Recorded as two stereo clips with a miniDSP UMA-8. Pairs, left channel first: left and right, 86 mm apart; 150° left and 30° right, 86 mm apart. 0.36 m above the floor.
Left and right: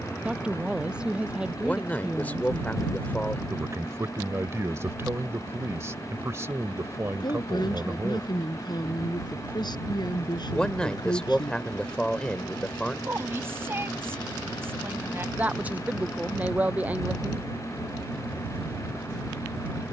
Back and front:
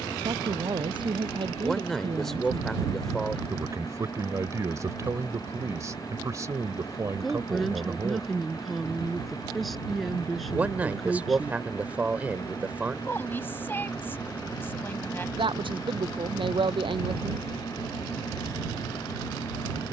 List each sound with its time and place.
0.2 s a woman speaking: 10° right
1.6 s a man speaking: 70° left
3.5 s a man speaking: 50° right
7.2 s a woman speaking: 60° left
10.5 s a man speaking: 20° left
13.1 s a woman speaking: 150° right
15.4 s a woman speaking: 20° right